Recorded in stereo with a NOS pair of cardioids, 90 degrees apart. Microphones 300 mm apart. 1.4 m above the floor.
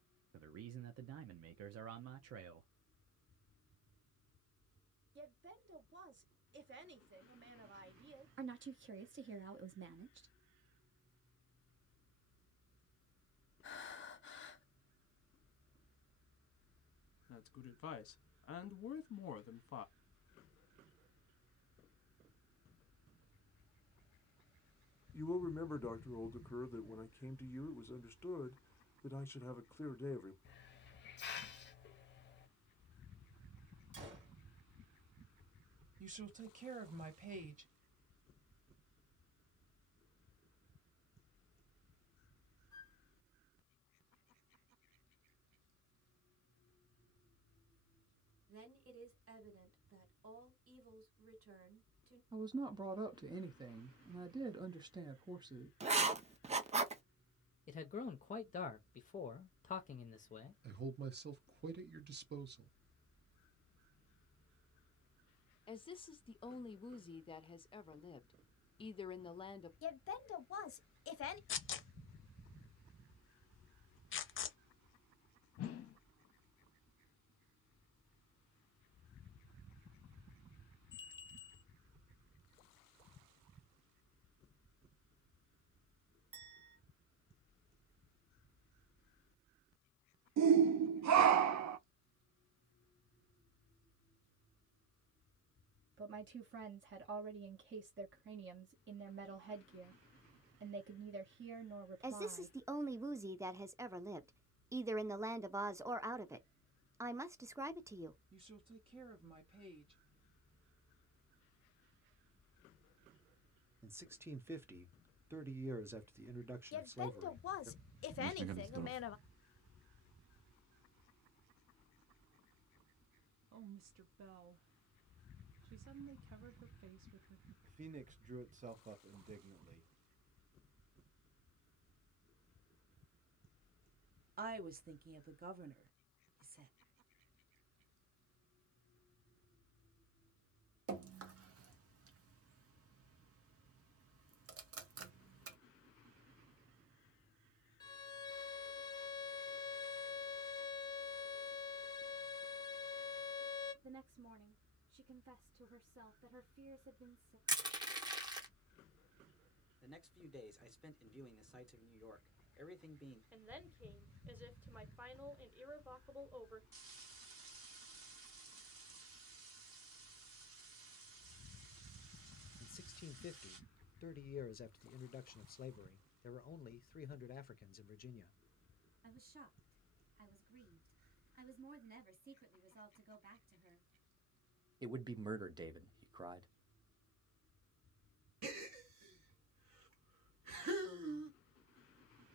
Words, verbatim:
for the reason that the diamond makers are on my trail. Yet Benda was, if anything, a man of ideas. Are not you curious to hear how it was managed? That's good advice, and worth more than five. You will remember, Doctor Oldeker, that when I came to you, it was understood that I should have a clear day every... You shall take care of my page. Then it is evident that all evils return to... I was not brought up to anything, and I did understand horses. It had grown quite dark before, talking in this way. I hold myself quite at your disposal. As this is the only Woozy that has ever lived, either in the land of... Yet Benda was, if any... But my two friends had already encased their craniums in their metal headgear, and they could neither hear nor reply. As this is the only Woozy that has ever lived, either in the land of Oz or out of it, I must describe it to you. You shall take care of my page. In sixteen fifty, thirty years after the introduction Yet of slavery... Yet Benda was, if anything, a man of... Oh, Mister Bell. She suddenly covered her face with her... Phoenix drew itself up indignantly. I was thinking of the governor, he said. The next morning, she confessed to herself that her fears had been sick. The next few days I spent in viewing the sights of New York, everything being... And then came, as if to my final and irrevocable over... In sixteen fifty, thirty years after the introduction of slavery, there were only three hundred Africans in Virginia. I was shocked. I was grieved. I was more than ever secretly resolved to go back to her. It would be murder, David, he cried.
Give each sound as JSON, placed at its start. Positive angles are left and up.
{"t": 0.3, "sound": "a man speaking", "azimuth_deg": -60, "distance_m": 0.5}
{"t": 5.2, "sound": "a woman speaking", "azimuth_deg": -40, "distance_m": 1.0}
{"t": 8.4, "sound": "a woman speaking", "azimuth_deg": -40, "distance_m": 0.9}
{"t": 13.6, "sound": "breathing", "azimuth_deg": 40, "distance_m": 0.8}
{"t": 17.3, "sound": "a woman speaking", "azimuth_deg": 50, "distance_m": 0.7}
{"t": 25.1, "sound": "a man speaking", "azimuth_deg": 10, "distance_m": 0.7}
{"t": 30.4, "sound": "a hiss", "azimuth_deg": 40, "distance_m": 0.6}
{"t": 33.9, "sound": "a gunshot", "azimuth_deg": -40, "distance_m": 1.5}
{"t": 36.0, "sound": "a woman speaking", "azimuth_deg": -25, "distance_m": 1.2}
{"t": 42.7, "sound": "a flute", "azimuth_deg": 15, "distance_m": 1.1}
{"t": 48.5, "sound": "a woman speaking", "azimuth_deg": -50, "distance_m": 1.8}
{"t": 52.3, "sound": "a woman speaking", "azimuth_deg": -15, "distance_m": 0.7}
{"t": 55.8, "sound": "writing", "azimuth_deg": -25, "distance_m": 0.5}
{"t": 57.7, "sound": "a man speaking", "azimuth_deg": 25, "distance_m": 0.6}
{"t": 60.6, "sound": "a man speaking", "azimuth_deg": -35, "distance_m": 0.8}
{"t": 65.7, "sound": "a woman speaking", "azimuth_deg": 20, "distance_m": 0.5}
{"t": 69.8, "sound": "a woman speaking", "azimuth_deg": 45, "distance_m": 0.7}
{"t": 71.5, "sound": "tearing paper", "azimuth_deg": 45, "distance_m": 0.6}
{"t": 75.6, "sound": "a whoosh", "azimuth_deg": 50, "distance_m": 0.7}
{"t": 80.9, "sound": "a bell", "azimuth_deg": 45, "distance_m": 0.8}
{"t": 86.3, "sound": "a clink", "azimuth_deg": -50, "distance_m": 1.4}
{"t": 90.4, "sound": "a shout", "azimuth_deg": -65, "distance_m": 0.6}
{"t": 96.0, "sound": "a woman speaking", "azimuth_deg": -40, "distance_m": 1.0}
{"t": 102.0, "sound": "a woman speaking", "azimuth_deg": -10, "distance_m": 0.5}
{"t": 108.3, "sound": "a woman speaking", "azimuth_deg": -20, "distance_m": 0.7}
{"t": 113.8, "sound": "a man speaking", "azimuth_deg": -10, "distance_m": 0.7}
{"t": 116.7, "sound": "a woman speaking", "azimuth_deg": 50, "distance_m": 0.5}
{"t": 118.2, "sound": "a man speaking", "azimuth_deg": -60, "distance_m": 0.6}
{"t": 123.5, "sound": "a woman speaking", "azimuth_deg": -65, "distance_m": 0.6}
{"t": 127.6, "sound": "a man speaking", "azimuth_deg": -25, "distance_m": 0.6}
{"t": 134.4, "sound": "a woman speaking", "azimuth_deg": -30, "distance_m": 0.8}
{"t": 140.9, "sound": "dripping", "azimuth_deg": -50, "distance_m": 0.9}
{"t": 147.8, "sound": "a violin", "azimuth_deg": 15, "distance_m": 0.6}
{"t": 153.8, "sound": "a woman speaking", "azimuth_deg": -60, "distance_m": 1.3}
{"t": 157.5, "sound": "crushing", "azimuth_deg": -15, "distance_m": 1.0}
{"t": 159.8, "sound": "a man speaking", "azimuth_deg": 0, "distance_m": 0.9}
{"t": 163.3, "sound": "a woman speaking", "azimuth_deg": -5, "distance_m": 1.0}
{"t": 166.7, "sound": "frying", "azimuth_deg": -50, "distance_m": 1.4}
{"t": 172.6, "sound": "a man speaking", "azimuth_deg": 30, "distance_m": 0.5}
{"t": 179.0, "sound": "a woman speaking", "azimuth_deg": -30, "distance_m": 1.5}
{"t": 184.8, "sound": "a man speaking", "azimuth_deg": -15, "distance_m": 0.6}
{"t": 188.4, "sound": "a gasp", "azimuth_deg": -65, "distance_m": 1.5}